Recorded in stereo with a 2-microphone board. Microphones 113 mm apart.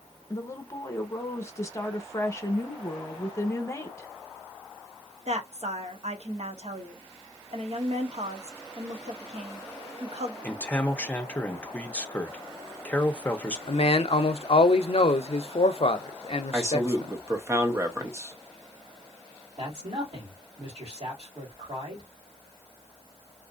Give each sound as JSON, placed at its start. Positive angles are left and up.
{"t": 0.3, "sound": "a woman speaking", "side_deg": 25, "distance_m": 0.8}
{"t": 5.3, "sound": "a woman speaking", "side_deg": -70, "distance_m": 0.9}
{"t": 10.4, "sound": "a man speaking", "side_deg": 10, "distance_m": 0.8}
{"t": 13.7, "sound": "a man speaking", "side_deg": 60, "distance_m": 0.6}
{"t": 16.5, "sound": "a man speaking", "side_deg": -25, "distance_m": 1.0}
{"t": 19.6, "sound": "a man speaking", "side_deg": -70, "distance_m": 3.0}